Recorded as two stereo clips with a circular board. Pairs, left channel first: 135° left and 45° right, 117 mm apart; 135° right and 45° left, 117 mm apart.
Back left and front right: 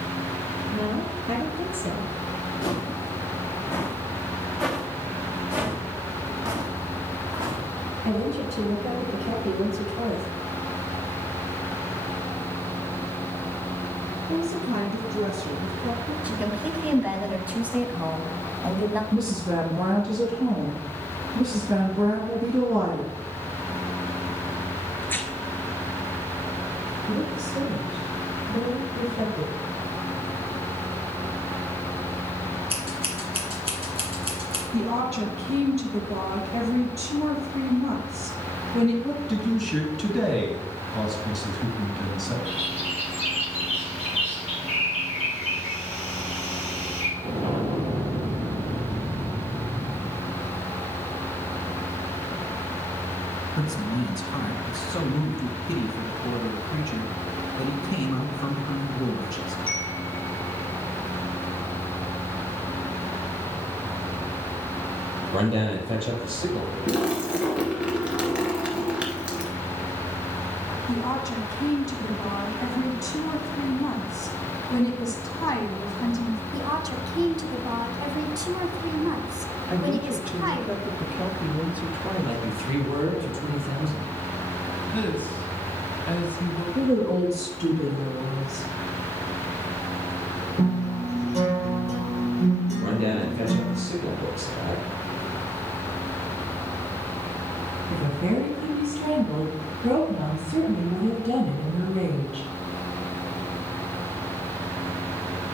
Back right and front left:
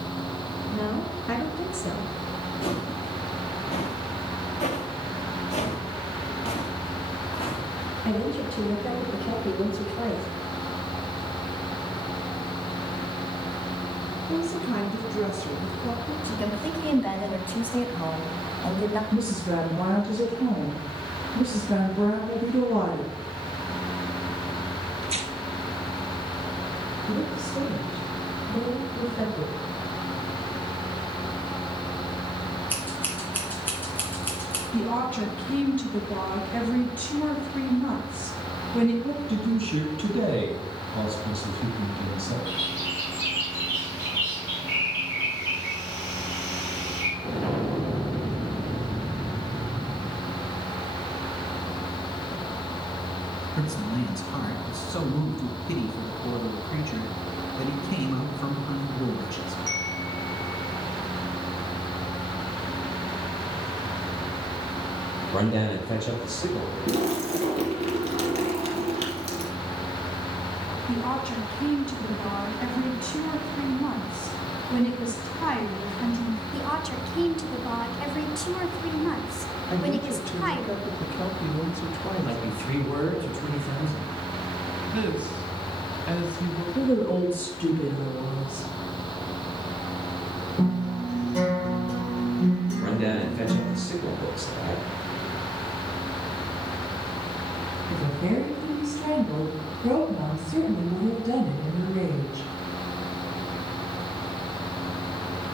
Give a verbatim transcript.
No, I don't think so. An inch or two, look at the khaki once or twice. What was the kind of dresser? She completely abandoned her Tuesday at home and did not. Missus Van Brandt is at home. Missus Van Brandt will be delighted. You look discouraged, very reflective. The object came to the dog every two or three months. When it, what did you ship today? asked Missus Whittington himself. Prince Milan's heart was so moved with pity for the poor little creature that he came out from behind the bulrushes. Run down and fetch up the signal. The otter came to the dog every two or three months when it was tired of hunting. The otter came to the dog every two or three months. I when it was tired. I the Kelpie once or twice. Might be three words or twenty thousand. This, as he looked. What an old student I was. Run down and fetch up the signal books, lad. If a fairy could be strangled, Grognon certainly would have done it in her rage.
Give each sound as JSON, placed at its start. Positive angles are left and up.
{"t": 0.7, "sound": "a woman speaking", "azimuth_deg": -70, "distance_m": 1.9}
{"t": 2.6, "sound": "footsteps", "azimuth_deg": -175, "distance_m": 1.8}
{"t": 8.1, "sound": "a woman speaking", "azimuth_deg": -55, "distance_m": 3.0}
{"t": 14.3, "sound": "a woman speaking", "azimuth_deg": -70, "distance_m": 3.0}
{"t": 16.2, "sound": "a woman speaking", "azimuth_deg": -95, "distance_m": 1.2}
{"t": 19.1, "sound": "a woman speaking", "azimuth_deg": -5, "distance_m": 2.5}
{"t": 25.0, "sound": "tearing paper", "azimuth_deg": 60, "distance_m": 1.1}
{"t": 27.1, "sound": "a woman speaking", "azimuth_deg": -55, "distance_m": 3.5}
{"t": 32.7, "sound": "scissors", "azimuth_deg": -60, "distance_m": 2.5}
{"t": 34.7, "sound": "a woman speaking", "azimuth_deg": -60, "distance_m": 3.5}
{"t": 39.0, "sound": "a man speaking", "azimuth_deg": 45, "distance_m": 2.5}
{"t": 42.5, "sound": "a bird", "azimuth_deg": -25, "distance_m": 3.5}
{"t": 47.2, "sound": "an explosion", "azimuth_deg": -45, "distance_m": 5.0}
{"t": 53.6, "sound": "a man speaking", "azimuth_deg": 180, "distance_m": 1.5}
{"t": 59.7, "sound": "a chime", "azimuth_deg": -70, "distance_m": 5.5}
{"t": 65.3, "sound": "a man speaking", "azimuth_deg": -75, "distance_m": 4.0}
{"t": 66.9, "sound": "a splash", "azimuth_deg": 35, "distance_m": 1.9}
{"t": 70.9, "sound": "a woman speaking", "azimuth_deg": 155, "distance_m": 1.8}
{"t": 76.5, "sound": "a woman speaking", "azimuth_deg": -50, "distance_m": 1.2}
{"t": 79.7, "sound": "a woman speaking", "azimuth_deg": -100, "distance_m": 1.2}
{"t": 82.2, "sound": "a man speaking", "azimuth_deg": -65, "distance_m": 2.5}
{"t": 84.9, "sound": "a woman speaking", "azimuth_deg": 95, "distance_m": 1.3}
{"t": 86.8, "sound": "a woman speaking", "azimuth_deg": -60, "distance_m": 4.0}
{"t": 90.6, "sound": "a guitar", "azimuth_deg": -35, "distance_m": 5.0}
{"t": 92.8, "sound": "a man speaking", "azimuth_deg": -50, "distance_m": 3.0}
{"t": 97.9, "sound": "a woman speaking", "azimuth_deg": -15, "distance_m": 4.0}